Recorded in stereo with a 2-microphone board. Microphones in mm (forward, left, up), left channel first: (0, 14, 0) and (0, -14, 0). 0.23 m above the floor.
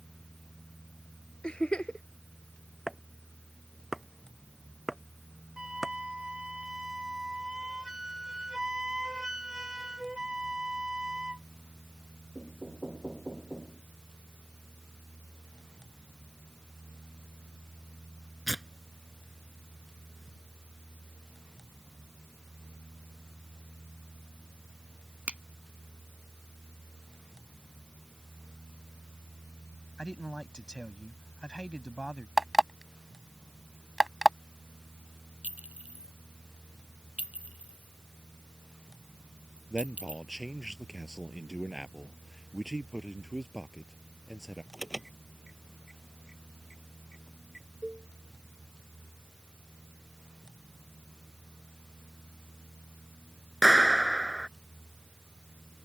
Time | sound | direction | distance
1.4 | a giggle | 40° left (ahead or behind) | ?
2.9 | chopping | 10° right (ahead or behind) | ?
5.6 | a flute | 30° right (ahead or behind) | ?
12.3 | knocking | 35° right (ahead or behind) | ?
18.5 | tearing paper | 10° right (ahead or behind) | ?
25.3 | a finger snap | 55° right (ahead or behind) | ?
30.0 | a man speaking | 30° left (ahead or behind) | ?
32.4 | an alarm clock | 5° right (ahead or behind) | ?
35.4 | a clink | 60° right (ahead or behind) | ?
39.7 | a man speaking | 10° right (ahead or behind) | ?
44.7 | an alarm | 15° right (ahead or behind) | ?
47.8 | a cowbell | 80° right | ?
53.6 | a clap | 5° left (ahead or behind) | ?